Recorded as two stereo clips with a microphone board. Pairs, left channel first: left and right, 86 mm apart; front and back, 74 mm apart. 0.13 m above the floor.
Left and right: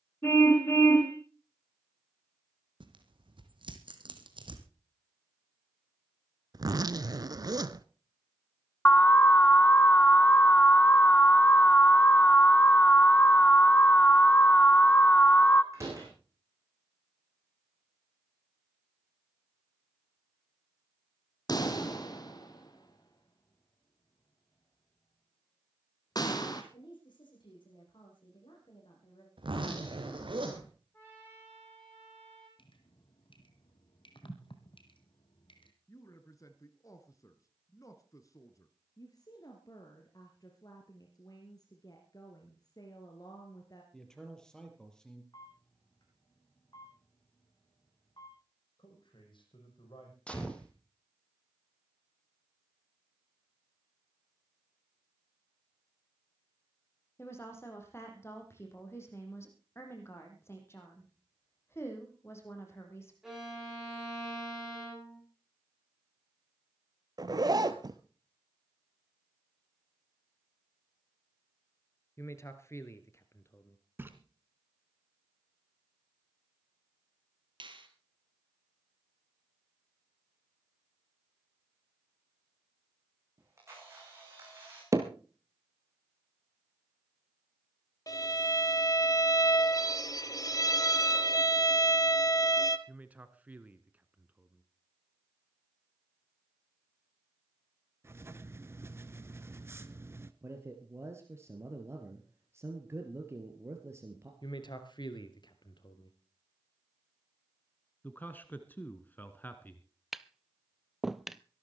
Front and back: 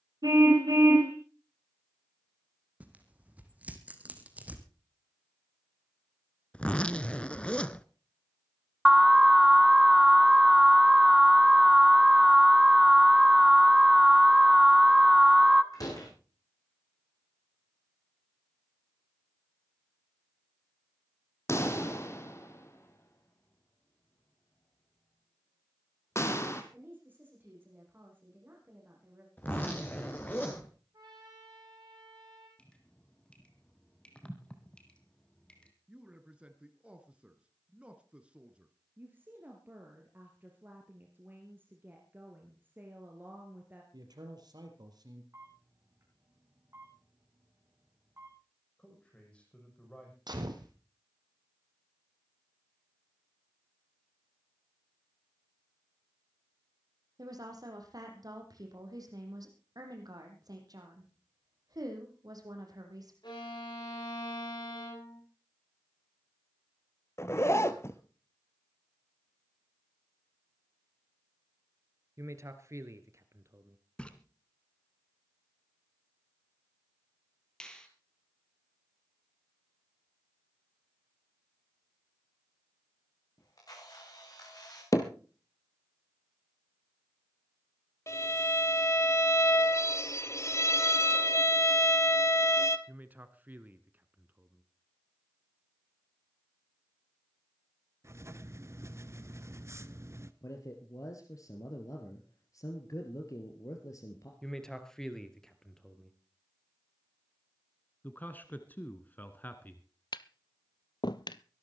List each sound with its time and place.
0.2 s a car horn: 155° left, 4.5 m
2.8 s tearing paper: 110° right, 1.9 m
6.5 s a zipper: 70° right, 0.7 m
8.8 s an alarm: 105° left, 1.0 m
15.7 s a door slam: 35° right, 7.5 m
21.5 s a pop: 50° left, 2 m
26.7 s a woman speaking: 115° left, 7.5 m
29.4 s a zipper: 65° right, 4 m
30.9 s a trumpet: 155° left, 10 m
32.6 s dripping: 75° left, 2 m
35.9 s a man speaking: 110° left, 1.7 m
39.0 s a woman speaking: 120° left, 2.5 m
43.9 s a man speaking: 170° left, 4 m
45.3 s a camera shutter: 130° left, 9 m
48.8 s a man speaking: 75° left, 7 m
50.3 s a gunshot: 165° left, 2.5 m
57.2 s a woman speaking: 150° left, 4.5 m
63.2 s a violin: 5° right, 8.5 m
67.2 s a zipper: 50° right, 1.2 m
72.2 s a man speaking: 140° left, 1.8 m
74.0 s a splash: 60° right, 1.8 m
77.6 s a finger snap: 80° right, 2 m
83.4 s a camera shutter: 30° right, 8.5 m
84.9 s hammering: 40° right, 1.9 m
88.1 s a violin: 45° left, 0.8 m
92.9 s a man speaking: 145° right, 1.2 m
98.0 s writing: 145° right, 0.8 m
100.4 s a man speaking: 35° right, 2 m
104.4 s a man speaking: 80° left, 2.0 m
108.0 s a man speaking: 40° left, 1.3 m
110.1 s tapping: straight ahead, 0.5 m